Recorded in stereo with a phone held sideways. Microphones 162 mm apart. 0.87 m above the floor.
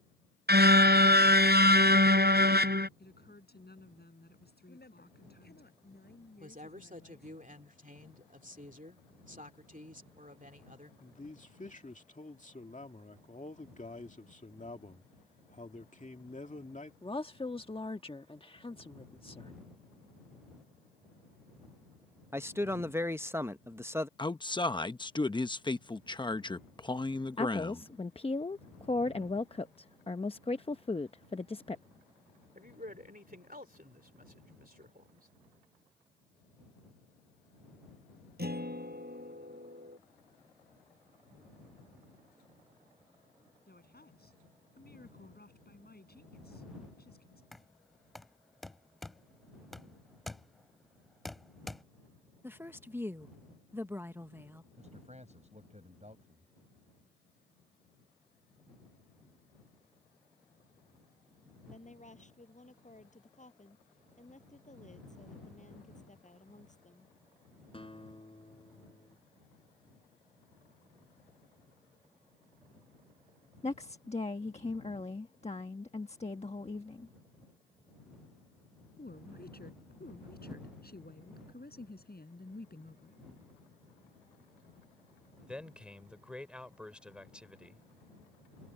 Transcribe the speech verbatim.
It occurred to none of them that it was three Remember, o'clock in time. Was ever such a view entertained of Caesar, Socrates, or of any other? These fishers told Sir Lamorak all the guise of Sir Nabon, how there came never night. Rothville was larger and handsomer than Sir. I stood on the very summit of the southern... Outside stood his faithful charger, pawing the ground. Apples, when peeled, cored, and well cooked, are most grateful food for the dyspep... Have you read anything else in this message, Mister Holmes? No, it has. A miracle wrought by my genius, which is The first view, the bridal veil. Mister Francis looked at him doubtfully. Then they rushed with one accord to the coffin and lifted the lid so that the man could step out amongst them. Next day he came early, dined, and stayed the whole evening. Poor Richard, poor Richard, she wailed, caressing his hand and weeping over it. Then came the great outburst of activity.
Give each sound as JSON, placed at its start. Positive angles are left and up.
{"t": 0.5, "sound": "a car horn", "side_deg": -90}
{"t": 3.0, "sound": "a woman speaking", "side_deg": 85}
{"t": 4.7, "sound": "a woman speaking", "side_deg": 85}
{"t": 6.4, "sound": "a woman speaking", "side_deg": -55}
{"t": 11.0, "sound": "a man speaking", "side_deg": 50}
{"t": 17.0, "sound": "a woman speaking", "side_deg": 35}
{"t": 22.3, "sound": "a man speaking", "side_deg": -15}
{"t": 24.2, "sound": "a man speaking", "side_deg": 30}
{"t": 27.4, "sound": "a woman speaking", "side_deg": 35}
{"t": 32.5, "sound": "a man speaking", "side_deg": -65}
{"t": 38.4, "sound": "a guitar", "side_deg": -80}
{"t": 43.7, "sound": "a woman speaking", "side_deg": 80}
{"t": 47.5, "sound": "knocking", "side_deg": 0}
{"t": 52.4, "sound": "a woman speaking", "side_deg": -15}
{"t": 54.8, "sound": "a man speaking", "side_deg": -45}
{"t": 61.7, "sound": "a woman speaking", "side_deg": 50}
{"t": 67.7, "sound": "a guitar", "side_deg": 35}
{"t": 73.6, "sound": "a woman speaking", "side_deg": 40}
{"t": 79.0, "sound": "a woman speaking", "side_deg": 75}
{"t": 85.5, "sound": "a man speaking", "side_deg": -5}